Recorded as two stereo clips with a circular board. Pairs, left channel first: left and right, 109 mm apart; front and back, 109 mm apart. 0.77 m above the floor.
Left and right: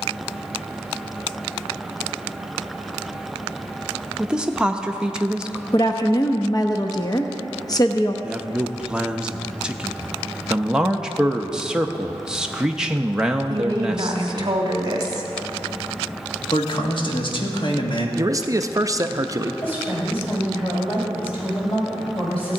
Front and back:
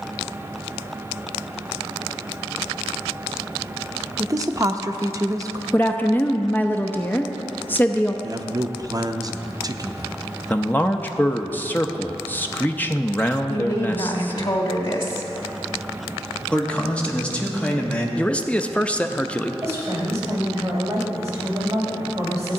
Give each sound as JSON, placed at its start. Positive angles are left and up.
{"t": 4.2, "sound": "a woman speaking", "azimuth_deg": -165, "distance_m": 0.7}
{"t": 5.7, "sound": "a woman speaking", "azimuth_deg": 65, "distance_m": 0.6}
{"t": 8.2, "sound": "a man speaking", "azimuth_deg": -165, "distance_m": 0.6}
{"t": 10.5, "sound": "a man speaking", "azimuth_deg": -20, "distance_m": 0.6}
{"t": 13.5, "sound": "a woman speaking", "azimuth_deg": -40, "distance_m": 1.9}
{"t": 16.5, "sound": "a man speaking", "azimuth_deg": 75, "distance_m": 1.5}
{"t": 18.2, "sound": "a man speaking", "azimuth_deg": -70, "distance_m": 0.5}
{"t": 19.6, "sound": "a woman speaking", "azimuth_deg": 120, "distance_m": 4.5}